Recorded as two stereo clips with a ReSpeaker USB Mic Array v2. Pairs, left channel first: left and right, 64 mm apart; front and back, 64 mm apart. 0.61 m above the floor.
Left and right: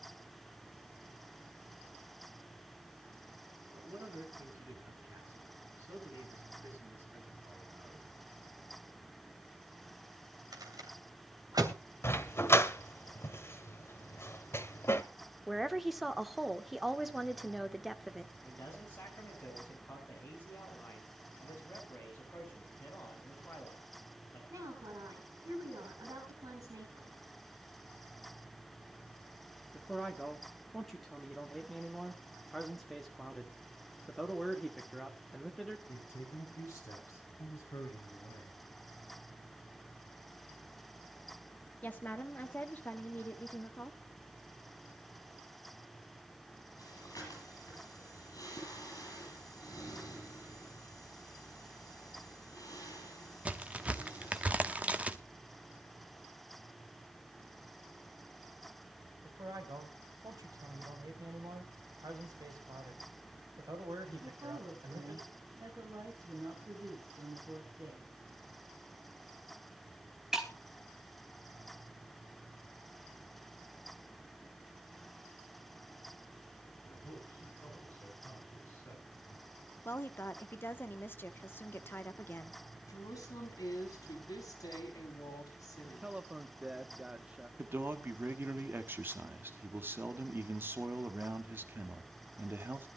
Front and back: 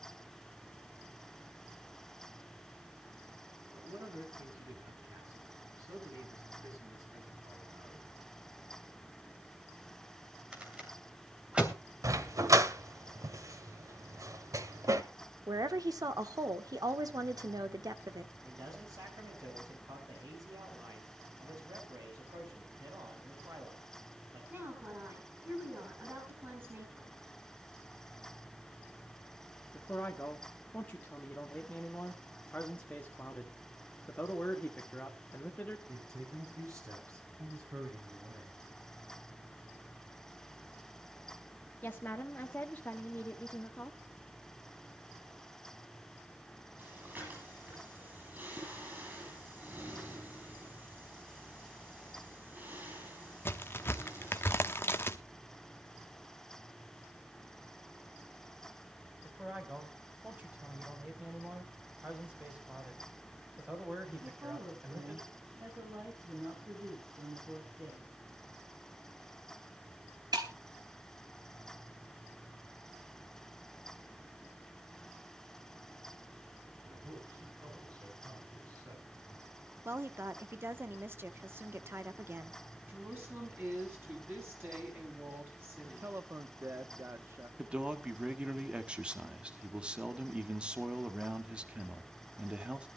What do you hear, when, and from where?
3.7 s a man speaking: 145° right, 7 m
10.5 s a rattle: 105° right, 3 m
12.0 s a dog barking: 145° left, 1.1 m
15.5 s a woman speaking: straight behind, 1.2 m
18.4 s a man speaking: 150° left, 5.5 m
24.5 s a woman speaking: 115° right, 8 m
29.7 s a man speaking: 10° left, 1.3 m
35.9 s a man speaking: 140° left, 4 m
41.8 s a woman speaking: 45° left, 1.0 m
46.8 s breathing: 120° left, 8.5 m
53.5 s a crack: 30° right, 1.0 m
59.2 s a man speaking: 110° right, 4 m
64.2 s a woman speaking: 135° right, 4 m
70.3 s breaking glass: 170° right, 2.5 m
76.8 s a man speaking: 155° left, 6.5 m
79.8 s a woman speaking: 135° left, 0.9 m
82.9 s a woman speaking: 125° left, 5 m
85.9 s a man speaking: 155° right, 0.9 m
87.6 s a man speaking: 115° right, 1.4 m